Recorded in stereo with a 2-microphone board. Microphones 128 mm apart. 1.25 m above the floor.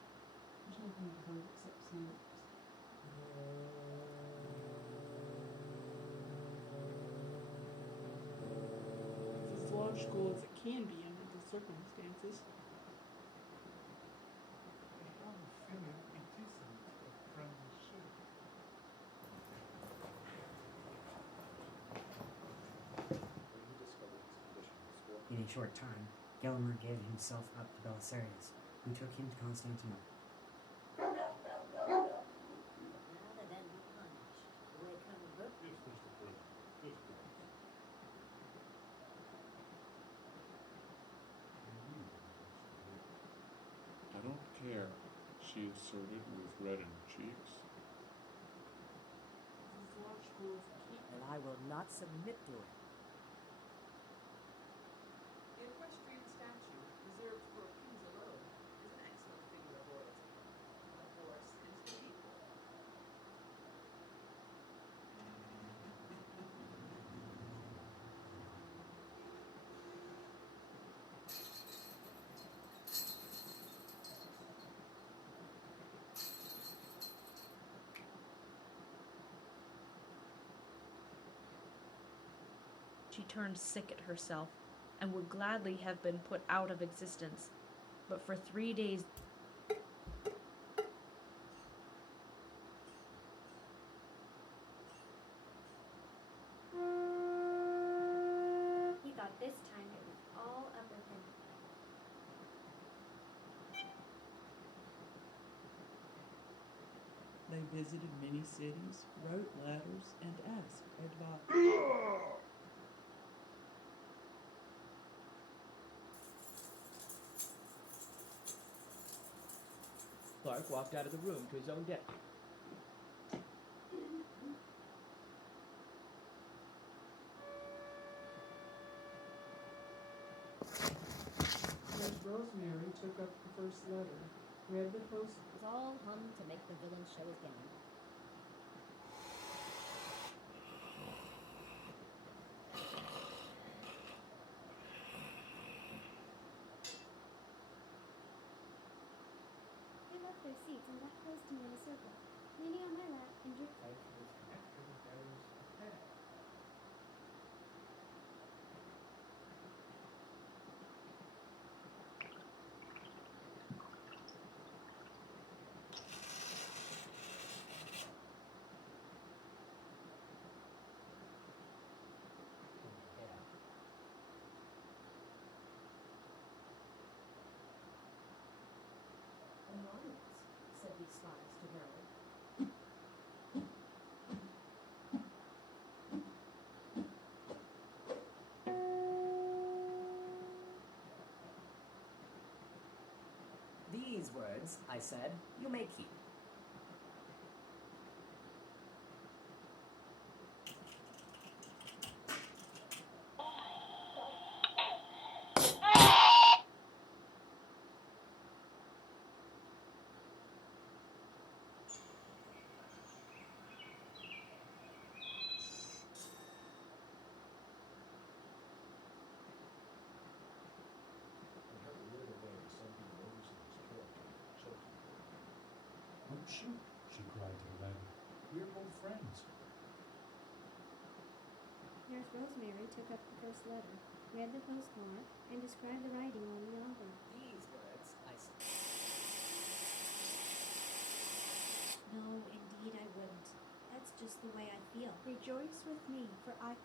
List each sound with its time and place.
0.7 s a woman speaking: 10° left (ahead or behind), 7 m
3.0 s singing: 65° left (ahead or behind), 1.8 m
9.4 s a woman speaking: 65° left (ahead or behind), 1.8 m
15.0 s a man speaking: 10° left (ahead or behind), 3 m
19.2 s footsteps: 25° right (ahead or behind), 4 m; by 23.4 s centre (ahead or behind), 2.5 m
23.5 s a man speaking: 20° right (ahead or behind), 3.5 m
25.3 s a man speaking: 20° left (ahead or behind), 2 m
31.0 s a dog barking: 10° left (ahead or behind), 6 m
33.1 s a woman speaking: 10° right (ahead or behind), 3 m
35.6 s a man speaking: 25° left (ahead or behind), 3 m
41.6 s a man speaking: 25° right (ahead or behind), 4 m
44.1 s a man speaking: 70° right (ahead or behind), 1.4 m
49.6 s a woman speaking: centre (ahead or behind), 5 m
51.1 s a man speaking: 15° left (ahead or behind), 0.8 m
55.6 s a woman speaking: 25° right (ahead or behind), 4 m
61.9 s dishes clattering: 10° right (ahead or behind), 7.5 m
65.1 s a squeak: 5° right (ahead or behind), 3.5 m
71.3 s a rattle: centre (ahead or behind), 8.5 m
77.9 s a finger snap: 25° right (ahead or behind), 1.8 m
83.1 s a woman speaking: 5° left (ahead or behind), 1.0 m
89.2 s dishes clattering: 10° right (ahead or behind), 4 m
91.5 s a cough: 5° right (ahead or behind), 7.5 m
96.7 s a flute: 10° right (ahead or behind), 4 m
99.0 s a woman speaking: 10° right (ahead or behind), 3.5 m
103.7 s a violin: 60° left (ahead or behind), 0.5 m
107.5 s a woman speaking: 70° left (ahead or behind), 1.2 m
111.5 s a scream: 45° right (ahead or behind), 1.4 m
116.1 s keys jangling: 10° left (ahead or behind), 6 m
120.4 s a man speaking: 10° left (ahead or behind), 0.8 m
122.1 s footsteps: 25° left (ahead or behind), 5 m; by 123.4 s 5° left (ahead or behind), 5.5 m
123.9 s laughter: 15° left (ahead or behind), 7 m
127.3 s a flute: 15° right (ahead or behind), 4 m
130.6 s scissors: 30° left (ahead or behind), 0.6 m
131.9 s a woman speaking: centre (ahead or behind), 3.5 m
135.5 s a woman speaking: 55° right (ahead or behind), 0.6 m
139.0 s a hair dryer: 30° left (ahead or behind), 4.5 m
140.4 s snoring: 25° right (ahead or behind), 1.6 m
146.8 s dishes clattering: 15° right (ahead or behind), 5 m
150.1 s a woman speaking: 40° left (ahead or behind), 0.8 m
153.8 s a man speaking: 10° left (ahead or behind), 6.5 m
155.7 s a man speaking: 15° right (ahead or behind), 6 m
162.2 s a gasp: 30° left (ahead or behind), 4.5 m
165.9 s tearing paper: 65° left (ahead or behind), 2.5 m
172.8 s a man speaking: 5° left (ahead or behind), 4 m
179.7 s a woman speaking: 10° right (ahead or behind), 5.5 m
182.6 s a whoosh: 35° left (ahead or behind), 1.5 m
188.7 s a guitar: 70° right (ahead or behind), 1.0 m
193.9 s a man speaking: 20° left (ahead or behind), 1.6 m
200.7 s typing on a keyboard: 25° left (ahead or behind), 4 m
202.0 s a crack: 25° left (ahead or behind), 1.9 m
203.4 s a baby crying: 5° left (ahead or behind), 0.7 m
205.6 s writing: 5° right (ahead or behind), 1.3 m
211.9 s a bird: 5° left (ahead or behind), 1.4 m
216.1 s a chime: 30° left (ahead or behind), 4 m
221.7 s a man speaking: 10° right (ahead or behind), 6 m
226.3 s a man speaking: 30° right (ahead or behind), 3 m
232.1 s a woman speaking: 85° right, 1.2 m
237.2 s a man speaking: centre (ahead or behind), 2.5 m
238.6 s frying: 75° right (ahead or behind), 0.9 m
242.1 s a woman speaking: 85° left, 1.6 m
245.2 s a woman speaking: 15° right (ahead or behind), 1.9 m